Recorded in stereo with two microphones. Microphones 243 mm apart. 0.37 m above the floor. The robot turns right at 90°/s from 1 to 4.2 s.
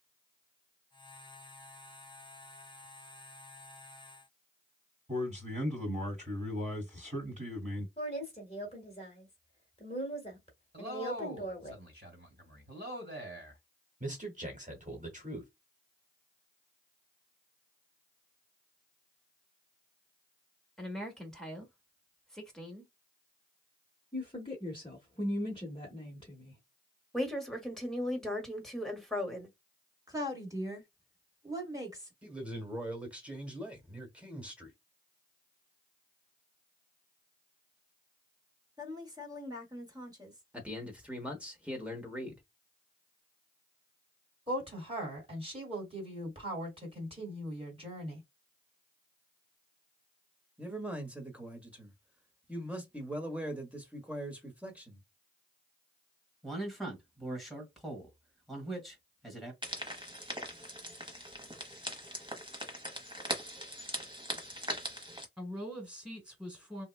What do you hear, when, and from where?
5.1 s a man speaking: 30° right (ahead or behind), 2 m
8.0 s a woman speaking: 30° left (ahead or behind), 1.3 m
10.7 s a man speaking: 45° right (ahead or behind), 2 m
14.0 s a man speaking: 35° right (ahead or behind), 1.1 m
20.8 s a woman speaking: 5° left (ahead or behind), 1.1 m
24.1 s a woman speaking: 25° left (ahead or behind), 1.0 m
27.1 s a woman speaking: centre (ahead or behind), 1.2 m
30.1 s a woman speaking: 15° right (ahead or behind), 1.5 m
32.2 s a man speaking: 5° right (ahead or behind), 1.1 m
38.8 s a woman speaking: 15° right (ahead or behind), 1.4 m
40.5 s a man speaking: 5° right (ahead or behind), 0.8 m
44.5 s a woman speaking: 25° right (ahead or behind), 2 m
50.6 s a man speaking: 5° right (ahead or behind), 1.1 m
56.4 s a man speaking: centre (ahead or behind), 1.6 m
59.6 s frying: 20° right (ahead or behind), 0.9 m
65.4 s a woman speaking: 5° right (ahead or behind), 1.4 m